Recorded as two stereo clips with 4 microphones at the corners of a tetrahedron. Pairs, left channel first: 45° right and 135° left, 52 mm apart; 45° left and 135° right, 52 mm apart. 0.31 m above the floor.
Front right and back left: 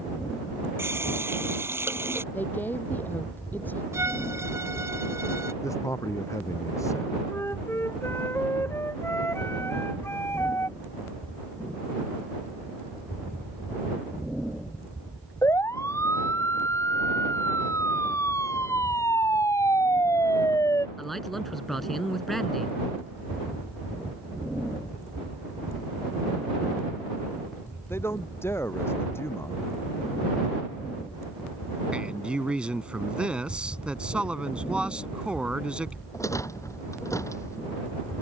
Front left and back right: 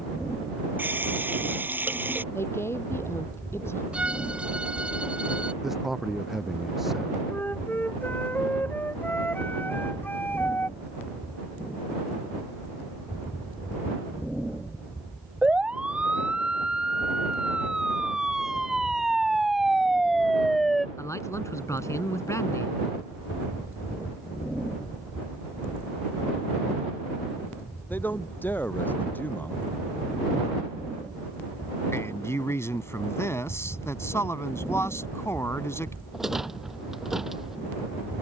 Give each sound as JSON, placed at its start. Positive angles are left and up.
{"t": 0.8, "sound": "a running tap", "azimuth_deg": 170}
{"t": 2.3, "sound": "a woman speaking", "azimuth_deg": 5}
{"t": 3.9, "sound": "a violin", "azimuth_deg": 155}
{"t": 5.6, "sound": "a man speaking", "azimuth_deg": -50}
{"t": 7.3, "sound": "a flute", "azimuth_deg": -10}
{"t": 15.4, "sound": "a siren", "azimuth_deg": -70}
{"t": 21.0, "sound": "a man speaking", "azimuth_deg": 40}
{"t": 27.9, "sound": "a man speaking", "azimuth_deg": -10}
{"t": 31.9, "sound": "a man speaking", "azimuth_deg": 65}
{"t": 36.1, "sound": "a rattle", "azimuth_deg": -55}